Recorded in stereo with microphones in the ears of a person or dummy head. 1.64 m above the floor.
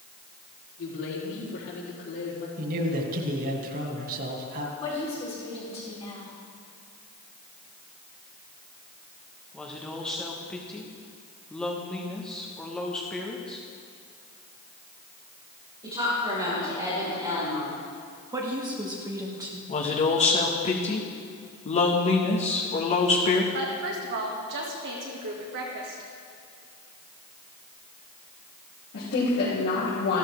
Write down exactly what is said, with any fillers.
You blame me for having declared what you knew that Kitty had thrown herself out. What use was freedom to me now? Was it all self-pity, loneliness, or low spirits? You talked for a moment to Ed and Eleanor. What use was freedom to me? Was it all self-pity, loneliness, or low spirits? But first of all, just fancy the group at breakfast. I think that not one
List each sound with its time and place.
0.8 s a man speaking: 85° left, 4 m
2.6 s a man speaking: 45° right (ahead or behind), 1.9 m
4.8 s a woman speaking: 30° left (ahead or behind), 4 m
9.5 s a woman speaking: 5° left (ahead or behind), 1.5 m
15.8 s a woman speaking: 20° right (ahead or behind), 5 m
18.3 s a woman speaking: 20° right (ahead or behind), 1.7 m
19.7 s a woman speaking: 35° left (ahead or behind), 1.8 m
23.5 s a woman speaking: 60° right (ahead or behind), 2 m
28.9 s a woman speaking: 55° left (ahead or behind), 3.5 m